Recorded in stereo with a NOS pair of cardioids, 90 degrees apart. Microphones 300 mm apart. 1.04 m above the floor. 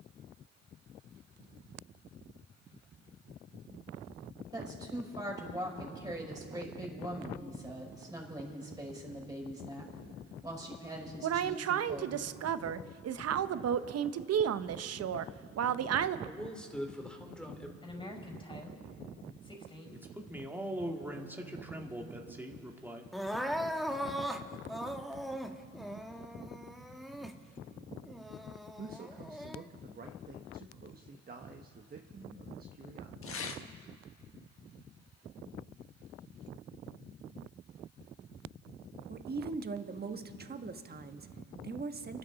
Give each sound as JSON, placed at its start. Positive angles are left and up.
{"t": 4.5, "sound": "a woman speaking", "azimuth_deg": -15, "distance_m": 6.0}
{"t": 11.2, "sound": "a woman speaking", "azimuth_deg": -55, "distance_m": 0.8}
{"t": 16.3, "sound": "a man speaking", "azimuth_deg": 0, "distance_m": 3.0}
{"t": 17.8, "sound": "a woman speaking", "azimuth_deg": 15, "distance_m": 5.5}
{"t": 19.9, "sound": "a man speaking", "azimuth_deg": -5, "distance_m": 2.0}
{"t": 23.1, "sound": "crying", "azimuth_deg": 0, "distance_m": 1.0}
{"t": 28.8, "sound": "a man speaking", "azimuth_deg": -30, "distance_m": 1.0}
{"t": 33.2, "sound": "tearing paper", "azimuth_deg": 45, "distance_m": 1.4}
{"t": 39.1, "sound": "a woman speaking", "azimuth_deg": -35, "distance_m": 1.3}